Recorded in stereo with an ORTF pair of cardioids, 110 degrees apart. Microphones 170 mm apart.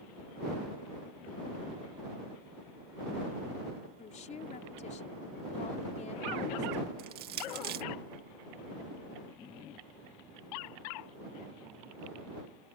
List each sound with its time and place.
4.0 s a woman speaking: 45° left
7.0 s crushing: 70° right